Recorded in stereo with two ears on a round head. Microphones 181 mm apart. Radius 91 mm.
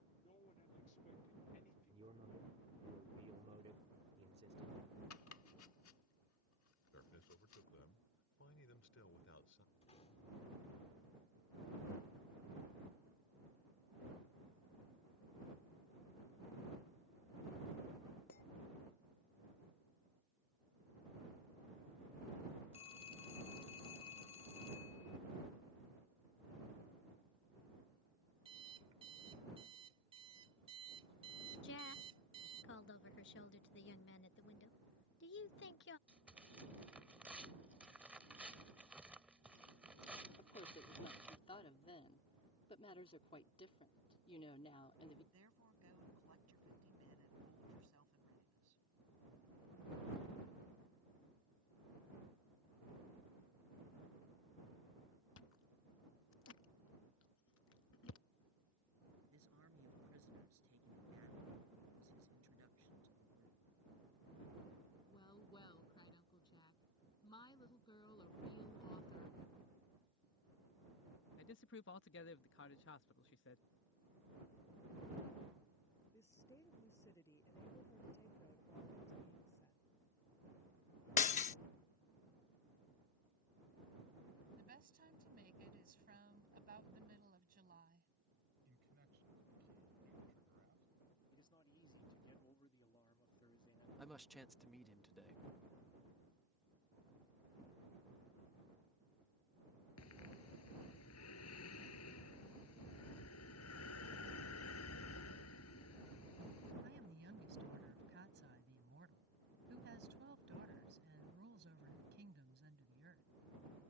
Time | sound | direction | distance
0.2 | a man speaking | 30° left (ahead or behind) | ?
1.9 | a man speaking | 30° right (ahead or behind) | ?
5.1 | chopping | 75° left (ahead or behind) | ?
6.9 | a man speaking | 60° left (ahead or behind) | ?
9.8 | a gunshot | 30° left (ahead or behind) | ?
18.3 | a clink | 45° left (ahead or behind) | ?
22.7 | a phone ringing | 30° left (ahead or behind) | ?
28.4 | an alarm clock | 30° right (ahead or behind) | ?
31.6 | a woman speaking | 60° left (ahead or behind) | ?
36.1 | tearing paper | 5° right (ahead or behind) | ?
40.4 | a woman speaking | 25° left (ahead or behind) | ?
45.3 | a woman speaking | 85° right | ?
55.4 | chewing | 70° left (ahead or behind) | ?
59.3 | a man speaking | 75° right (ahead or behind) | ?
65.1 | a woman speaking | 20° left (ahead or behind) | ?
71.4 | a man speaking | 65° left (ahead or behind) | ?
76.1 | a woman speaking | 15° left (ahead or behind) | ?
81.2 | breaking glass | 35° left (ahead or behind) | ?
84.6 | a woman speaking | 45° right (ahead or behind) | ?
88.7 | a man speaking | 55° right (ahead or behind) | ?
91.3 | a man speaking | 25° left (ahead or behind) | ?
94.0 | a man speaking | centre (ahead or behind) | ?
100.0 | breathing | 85° left | ?
106.8 | a woman speaking | 55° right (ahead or behind) | ?